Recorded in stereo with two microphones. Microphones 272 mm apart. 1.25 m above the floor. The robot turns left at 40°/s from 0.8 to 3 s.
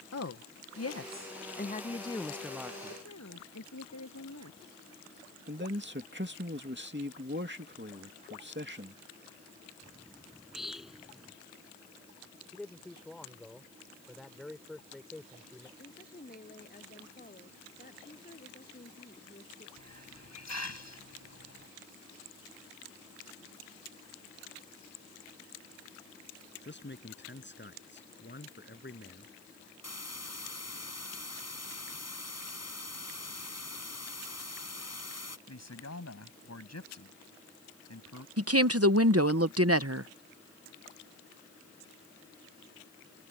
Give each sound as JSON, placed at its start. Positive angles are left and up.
{"t": 0.1, "sound": "a woman speaking", "azimuth_deg": 65}
{"t": 2.9, "sound": "a woman speaking", "side_deg": 75}
{"t": 5.5, "sound": "a man speaking", "side_deg": -40}
{"t": 9.8, "sound": "a bird", "side_deg": 0}
{"t": 12.5, "sound": "a man speaking", "side_deg": 0}
{"t": 15.8, "sound": "a woman speaking", "side_deg": 35}
{"t": 19.8, "sound": "a hiss", "side_deg": 70}
{"t": 26.6, "sound": "a man speaking", "side_deg": 40}
{"t": 29.8, "sound": "a hiss", "side_deg": 70}
{"t": 35.5, "sound": "a man speaking", "side_deg": 70}
{"t": 38.4, "sound": "a woman speaking", "side_deg": -60}